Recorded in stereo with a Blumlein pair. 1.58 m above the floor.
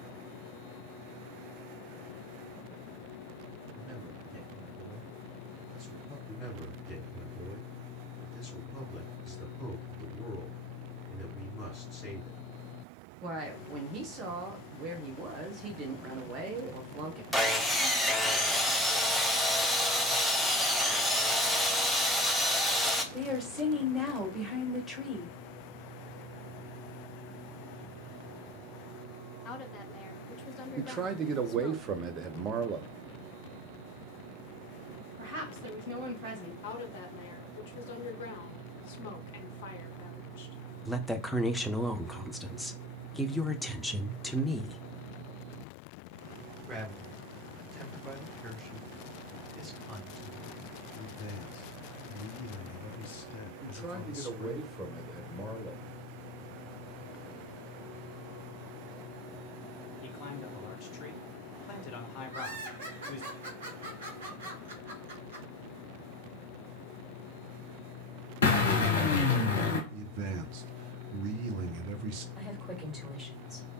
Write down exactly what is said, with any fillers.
Never get my boy. This republic never get my boy. But this republic is the hope of the world, and that we must save it. Why, when he saw where he was, he didn't run away or flunk it. They are singing now behind the tree. Out of that lair, which was under. He tried to get away from it at Marla. Perhaps there was no one present out of that lair, which was underground, smoke and fire ravaged. Let that carnation alone, Constance. Give your attention to me. Gravity, tempered by the parachute, is constant. Advance, moving on every step. He tried to get away from it at Marla. He climbed up a large tree, planted on a high rock. Whose he advanced, reeling at every step. I have quick intuitions.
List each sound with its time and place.
3.7 s a man speaking: 30° right, 1.6 m
6.3 s a man speaking: 30° left, 2 m
13.2 s a woman speaking: 30° right, 0.8 m
17.3 s sawing: straight ahead, 0.6 m
23.1 s a woman speaking: straight ahead, 1.3 m
29.4 s a woman speaking: 30° left, 0.7 m
30.8 s a man speaking: 30° right, 0.5 m
35.2 s a woman speaking: 45° right, 1.6 m
36.6 s a woman speaking: 55° left, 0.8 m
40.9 s a woman speaking: straight ahead, 0.5 m
46.7 s a man speaking: 20° right, 1.3 m
50.9 s a man speaking: 60° left, 0.7 m
53.6 s a man speaking: 10° right, 1.0 m
60.0 s a man speaking: 40° left, 1.0 m
62.3 s laughter: 60° right, 1.3 m
68.4 s a drill: 70° left, 0.9 m
69.9 s a man speaking: 45° right, 0.6 m
72.3 s a woman speaking: 15° right, 2.5 m